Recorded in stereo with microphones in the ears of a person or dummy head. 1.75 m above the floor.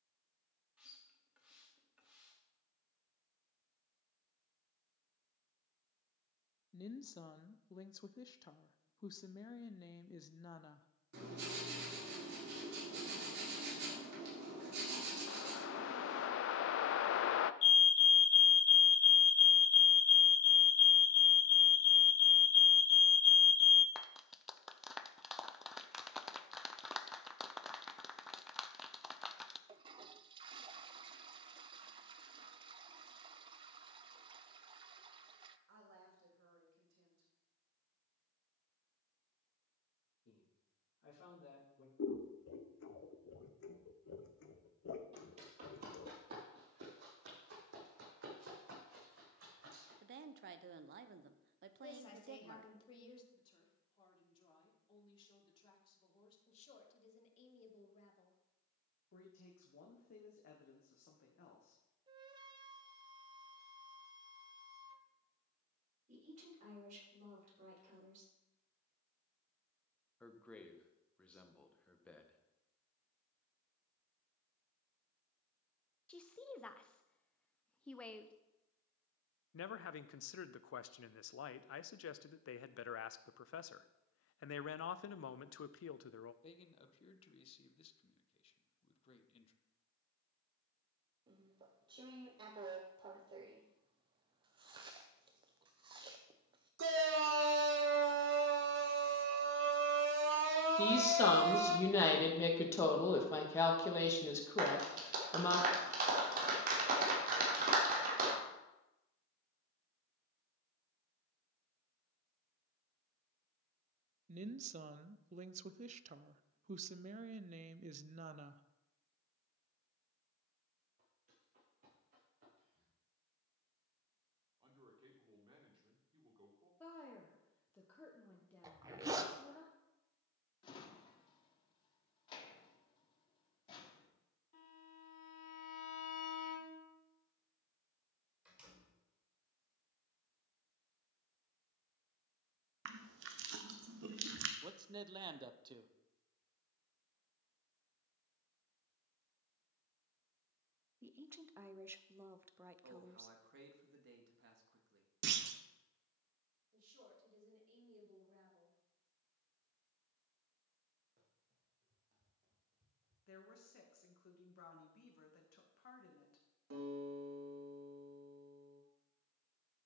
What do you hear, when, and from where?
0.8 s a splash: centre (ahead or behind), 2 m
6.7 s a woman speaking: 25° left (ahead or behind), 0.5 m
11.1 s writing: 70° right (ahead or behind), 6 m
15.3 s a whoosh: 80° left, 0.5 m
17.6 s a fire alarm: 35° left (ahead or behind), 0.7 m
23.9 s a clap: centre (ahead or behind), 0.6 m
29.7 s a toilet flushing: 35° right (ahead or behind), 0.6 m
35.7 s a woman speaking: 65° right (ahead or behind), 3 m
40.2 s a man speaking: 80° left, 3.5 m
42.0 s scissors: 80° left, 1.1 m
45.1 s footsteps: 30° right (ahead or behind), 2.5 m; by 49.9 s 75° right (ahead or behind), 8.5 m
50.0 s a woman speaking: 60° right (ahead or behind), 0.7 m
51.8 s a woman speaking: 30° left (ahead or behind), 1.9 m
53.3 s a woman speaking: 30° left (ahead or behind), 3.5 m
56.5 s a woman speaking: 40° left (ahead or behind), 2 m
59.1 s a man speaking: 60° left (ahead or behind), 1.3 m
62.1 s a flute: 30° right (ahead or behind), 0.9 m
66.1 s a woman speaking: 50° right (ahead or behind), 7 m
70.2 s a man speaking: 10° left (ahead or behind), 1.3 m
76.1 s a woman speaking: 10° left (ahead or behind), 0.8 m
79.5 s a man speaking: 80° left, 0.7 m
86.4 s a man speaking: 35° left (ahead or behind), 1.3 m
91.3 s chewing: 25° right (ahead or behind), 0.7 m
96.8 s a shout: 75° right (ahead or behind), 1.7 m
100.8 s a woman speaking: 15° left (ahead or behind), 1.9 m
104.6 s a clap: 55° right (ahead or behind), 3 m
114.3 s a woman speaking: 45° right (ahead or behind), 0.6 m
121.0 s footsteps: 50° right (ahead or behind), 6.5 m; by 122.5 s 60° right (ahead or behind), 8 m
122.6 s whispering: 40° right (ahead or behind), 5.5 m
124.6 s a man speaking: 25° right (ahead or behind), 2.5 m
126.8 s a woman speaking: 10° left (ahead or behind), 1.4 m
128.6 s a zipper: 25° right (ahead or behind), 1.2 m
130.6 s a drawer: 30° left (ahead or behind), 1.8 m
134.5 s a violin: 50° left (ahead or behind), 5 m
138.4 s a door slam: 10° right (ahead or behind), 5 m
142.8 s crushing: 70° right (ahead or behind), 1.0 m
144.6 s a man speaking: 30° right (ahead or behind), 0.6 m
151.0 s a woman speaking: 15° right (ahead or behind), 0.8 m
152.8 s a man speaking: 70° right (ahead or behind), 1.9 m
155.2 s a clunk: 70° right (ahead or behind), 0.8 m
156.7 s a woman speaking: 55° right (ahead or behind), 5.5 m
161.2 s running footsteps: 55° right (ahead or behind), 6 m; by 163.2 s 45° right (ahead or behind), 4.5 m
163.3 s a woman speaking: 60° left (ahead or behind), 2.5 m
166.7 s a guitar: 75° right (ahead or behind), 3 m